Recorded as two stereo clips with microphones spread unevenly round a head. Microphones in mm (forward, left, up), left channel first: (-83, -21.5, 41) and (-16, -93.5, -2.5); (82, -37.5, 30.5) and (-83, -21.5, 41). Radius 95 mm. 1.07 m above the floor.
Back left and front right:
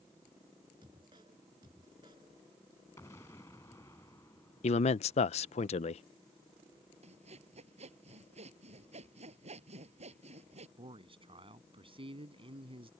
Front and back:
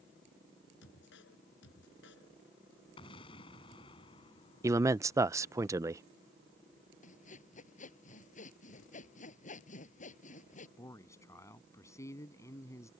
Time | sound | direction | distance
0.8 | a man speaking | 20° left | ?
3.0 | an explosion | 60° left | ?
4.6 | a man speaking | 105° left | ?
7.0 | sawing | 50° right | ?
10.8 | a man speaking | 80° right | ?